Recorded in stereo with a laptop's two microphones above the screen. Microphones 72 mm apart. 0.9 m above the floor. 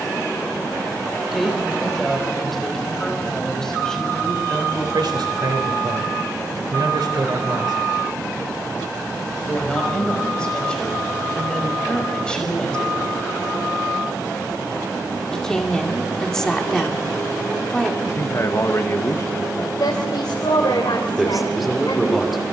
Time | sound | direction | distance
1.3 | a woman speaking | 5° right (ahead or behind) | 3 m
4.9 | a man speaking | 80° right | 3 m
9.5 | a woman speaking | 10° left (ahead or behind) | 6 m
15.3 | a woman speaking | 5° left (ahead or behind) | 2 m
18.0 | a man speaking | 40° left (ahead or behind) | 1.2 m
19.8 | a woman speaking | 70° left (ahead or behind) | 3 m
21.2 | a man speaking | 5° right (ahead or behind) | 3 m